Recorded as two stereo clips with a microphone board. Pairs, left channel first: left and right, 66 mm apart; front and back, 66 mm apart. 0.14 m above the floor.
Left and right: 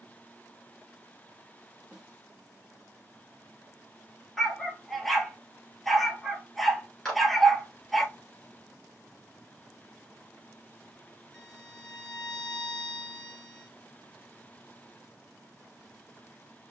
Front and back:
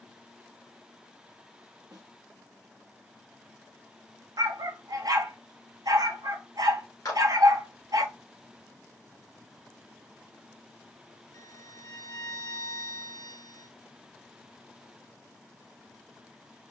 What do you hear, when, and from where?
1.9 s a snare drum: 170° right, 1.3 m
4.4 s a dog barking: straight behind, 0.7 m
7.0 s a clap: 15° left, 2.5 m
11.3 s a violin: 15° left, 2.5 m